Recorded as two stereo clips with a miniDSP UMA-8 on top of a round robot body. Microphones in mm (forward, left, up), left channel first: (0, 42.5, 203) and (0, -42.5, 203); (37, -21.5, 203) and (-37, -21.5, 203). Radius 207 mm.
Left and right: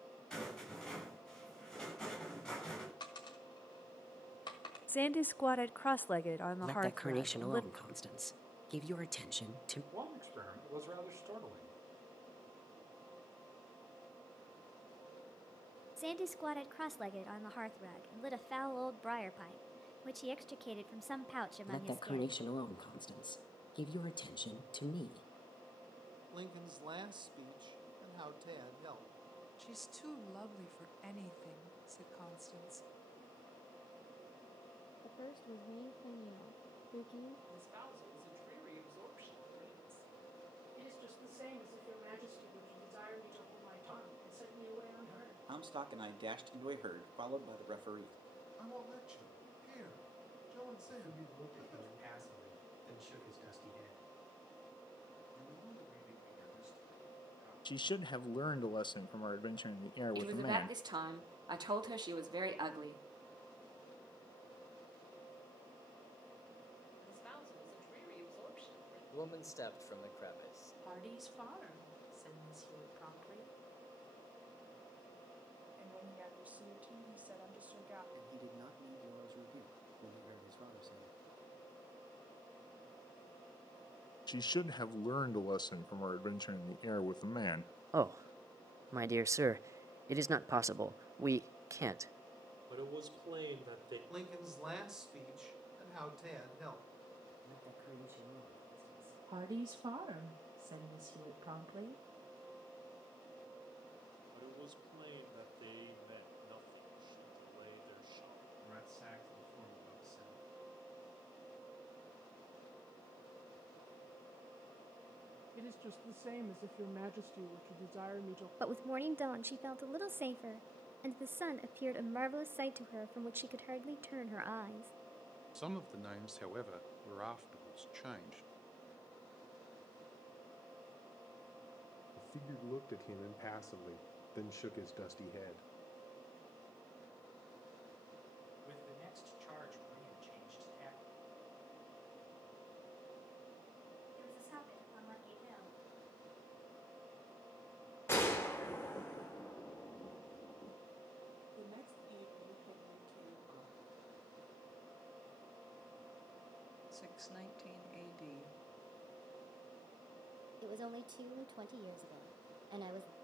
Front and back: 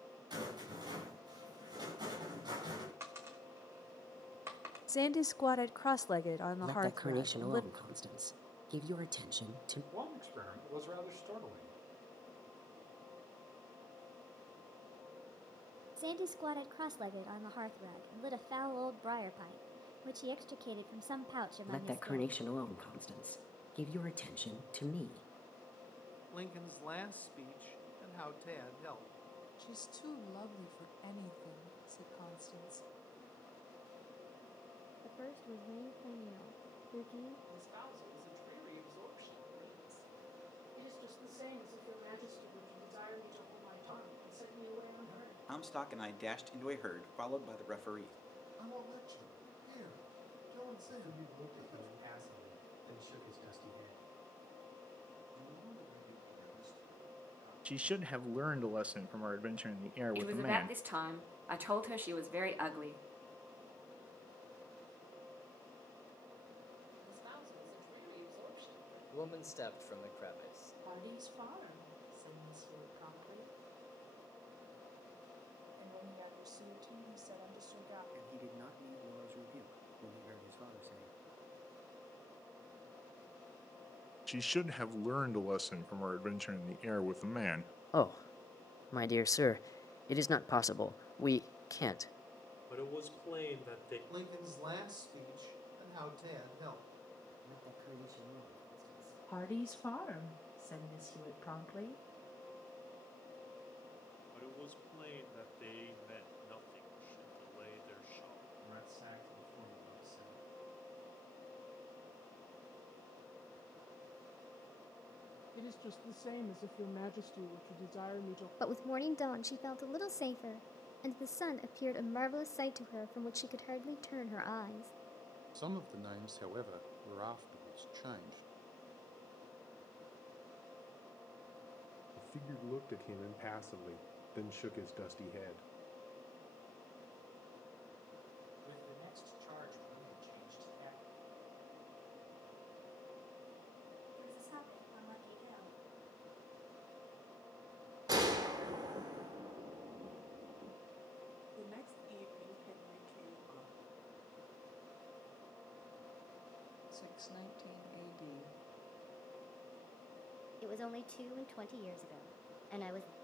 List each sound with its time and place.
0.3 s a rattle: 175° left, 9 m
3.0 s a dropped coin: 125° left, 1.0 m
4.9 s a woman speaking: 25° left, 0.6 m
6.6 s a woman speaking: straight behind, 0.7 m
9.9 s a man speaking: 145° right, 4 m
16.0 s a woman speaking: straight behind, 0.7 m
21.7 s a woman speaking: 70° left, 1.0 m
26.3 s a man speaking: 70° right, 1.5 m
29.6 s a woman speaking: 5° left, 1.3 m
35.0 s a woman speaking: 65° left, 0.7 m
37.5 s a woman speaking: 150° right, 5 m
40.8 s a woman speaking: 155° right, 7.5 m
45.5 s a man speaking: 85° right, 2.5 m
48.6 s a man speaking: 170° right, 7.5 m
50.9 s a man speaking: straight behind, 7.5 m
55.3 s a man speaking: 170° right, 9 m
57.6 s a man speaking: 105° left, 0.8 m
60.1 s a woman speaking: 120° right, 3 m
67.0 s a woman speaking: 170° left, 5 m
69.1 s a man speaking: 45° left, 1.7 m
70.8 s a woman speaking: 175° right, 4 m
75.8 s a woman speaking: 160° right, 3 m
78.1 s a man speaking: 120° right, 1.9 m
84.3 s a man speaking: 90° left, 0.8 m
87.9 s a man speaking: 40° right, 0.6 m
92.7 s a man speaking: 60° right, 3 m
94.1 s a man speaking: 175° right, 4.5 m
97.4 s a woman speaking: 150° right, 3.5 m
99.3 s a woman speaking: 65° right, 2.5 m
104.3 s a man speaking: 70° right, 2.5 m
108.6 s a man speaking: 170° left, 9 m
115.5 s a woman speaking: 30° right, 0.7 m
118.6 s a woman speaking: 30° right, 1.0 m
125.5 s a man speaking: 175° right, 0.8 m
132.2 s a man speaking: 45° left, 1.0 m
138.6 s a man speaking: 175° right, 9.5 m
144.2 s a woman speaking: 165° right, 8.5 m
148.1 s a gunshot: 155° left, 2.5 m
151.6 s a woman speaking: 100° right, 4 m
156.9 s a woman speaking: 5° left, 2 m
160.6 s a woman speaking: 75° right, 2 m